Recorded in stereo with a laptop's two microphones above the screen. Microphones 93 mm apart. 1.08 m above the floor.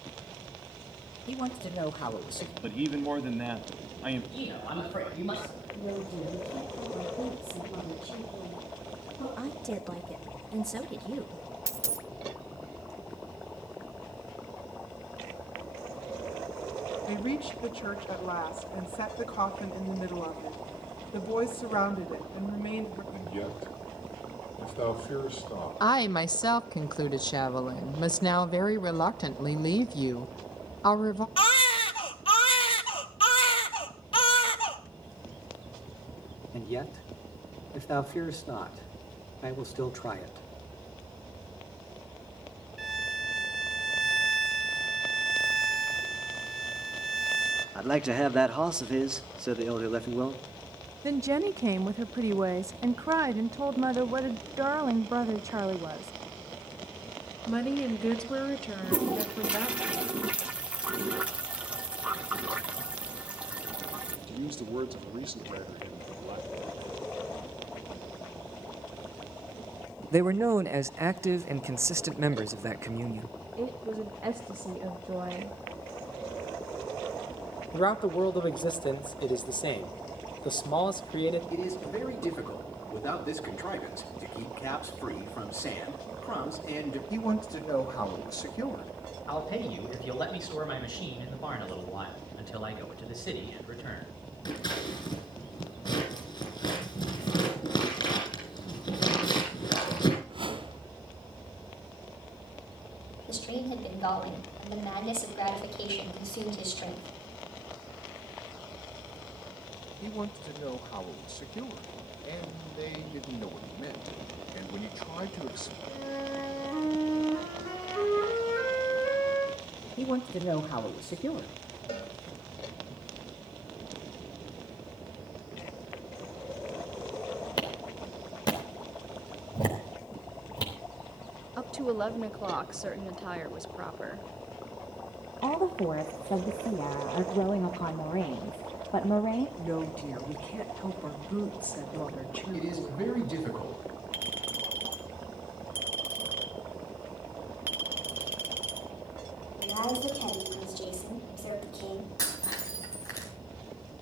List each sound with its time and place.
1.3 s a man speaking: 65° left (ahead or behind), 1.7 m; by 2.5 s 55° left (ahead or behind), 1.2 m
2.6 s a man speaking: 15° right (ahead or behind), 1.5 m
4.3 s a man speaking: 85° left, 5.5 m
5.7 s a woman speaking: 80° left, 10 m
9.4 s a woman speaking: 5° left (ahead or behind), 2 m
11.7 s a dropped coin: 35° right (ahead or behind), 1.1 m
17.1 s a woman speaking: 70° left (ahead or behind), 1.7 m
23.1 s a man speaking: 80° left, 4.5 m
25.8 s a woman speaking: 50° left (ahead or behind), 0.7 m
31.4 s a baby crying: 75° left (ahead or behind), 1.1 m
36.5 s a man speaking: 40° left (ahead or behind), 2 m
42.8 s a violin: centre (ahead or behind), 1.0 m
47.8 s a man speaking: 10° right (ahead or behind), 1.2 m
51.0 s a woman speaking: 35° right (ahead or behind), 0.7 m
57.5 s a woman speaking: 10° left (ahead or behind), 1.4 m
58.8 s a toilet flushing: 15° right (ahead or behind), 1.2 m
64.3 s a man speaking: 80° right, 1.3 m
70.1 s a man speaking: 30° right (ahead or behind), 0.6 m
73.6 s a woman speaking: 25° right (ahead or behind), 1.2 m
77.7 s a man speaking: 55° left (ahead or behind), 1.2 m
81.5 s a man speaking: 30° left (ahead or behind), 3.5 m
87.1 s a man speaking: 40° left (ahead or behind), 2 m
89.3 s a man speaking: 45° left (ahead or behind), 6.5 m
94.5 s scissors: 55° left (ahead or behind), 7.5 m
100.3 s a whoosh: 70° right (ahead or behind), 2.5 m
103.3 s a woman speaking: 65° left (ahead or behind), 7 m
110.0 s a man speaking: 50° left (ahead or behind), 1.8 m
115.8 s a flute: 35° left (ahead or behind), 4 m
120.0 s a man speaking: 60° left (ahead or behind), 1.6 m
121.9 s a cowbell: 75° left (ahead or behind), 6.5 m
127.6 s a clap: 50° left (ahead or behind), 3 m
131.6 s a woman speaking: 10° right (ahead or behind), 0.7 m
135.4 s a woman speaking: 65° left (ahead or behind), 1.2 m
139.6 s a woman speaking: 15° left (ahead or behind), 2.5 m
142.5 s a man speaking: 45° left (ahead or behind), 7 m
144.1 s a clink: 20° right (ahead or behind), 1.3 m
149.6 s a woman speaking: 70° left (ahead or behind), 8 m
152.2 s breaking glass: 40° left (ahead or behind), 4 m